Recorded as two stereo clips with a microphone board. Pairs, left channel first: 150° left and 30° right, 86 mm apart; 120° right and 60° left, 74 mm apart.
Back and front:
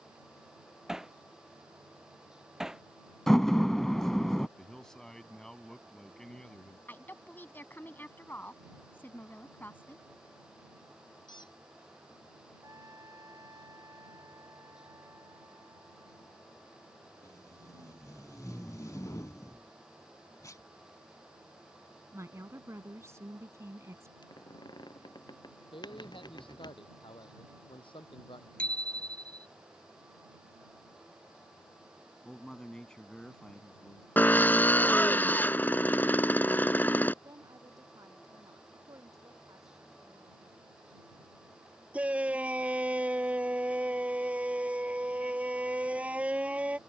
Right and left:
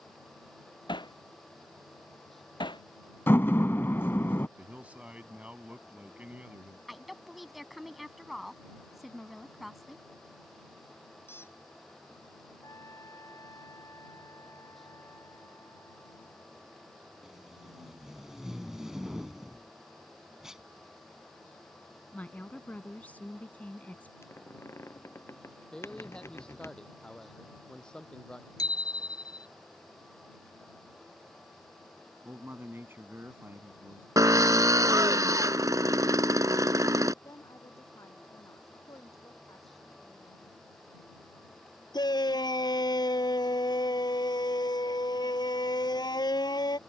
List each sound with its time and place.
0.9 s hammering: 115° right
3.3 s a door slam: 130° right
4.6 s a man speaking: 80° left
6.9 s a woman speaking: 145° left
11.3 s a squeak: straight behind
12.6 s a trumpet: 80° right
17.2 s tape being pulled: 140° left
22.1 s a woman speaking: 60° right
24.2 s a squeak: 175° right
25.7 s a man speaking: 160° left
28.6 s a bicycle bell: 135° right
32.2 s a man speaking: 75° left
34.2 s a drill: 85° left
37.2 s a woman speaking: 75° right
41.9 s a shout: 105° right